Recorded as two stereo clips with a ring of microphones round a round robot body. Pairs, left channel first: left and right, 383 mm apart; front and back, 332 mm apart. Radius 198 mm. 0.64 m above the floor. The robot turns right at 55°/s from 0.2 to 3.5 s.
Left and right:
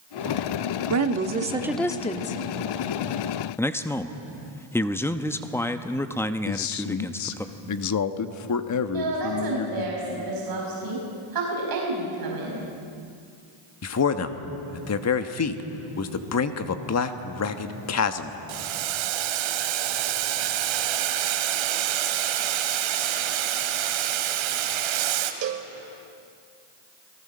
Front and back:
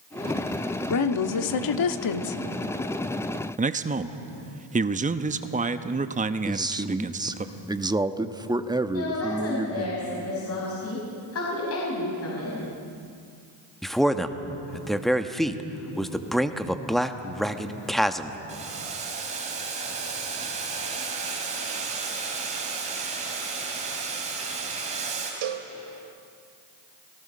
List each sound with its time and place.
0.9 s a woman speaking: 45° right, 1.2 m; by 2.4 s 35° left, 1.2 m
3.6 s a man speaking: 165° left, 0.8 m
6.5 s a man speaking: 105° left, 1.1 m
8.9 s a woman speaking: 55° right, 5.5 m
13.8 s a man speaking: 90° left, 1.3 m
18.5 s boiling: 105° right, 1.9 m
25.4 s a cowbell: 150° right, 0.8 m